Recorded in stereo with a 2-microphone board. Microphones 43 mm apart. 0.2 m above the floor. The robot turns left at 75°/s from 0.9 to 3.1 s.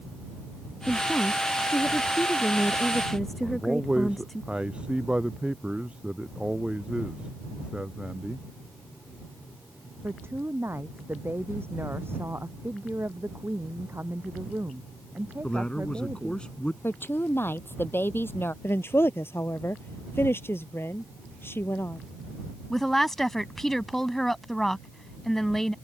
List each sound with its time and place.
0.9 s a woman speaking: 170° left; by 4.4 s 5° left
3.4 s a man speaking: 25° right (ahead or behind)
10.0 s a woman speaking: 75° right (ahead or behind)
15.4 s a man speaking: 20° left (ahead or behind)
16.8 s a woman speaking: 65° left (ahead or behind)
18.6 s a woman speaking: 75° left (ahead or behind)
22.7 s a woman speaking: 10° left (ahead or behind)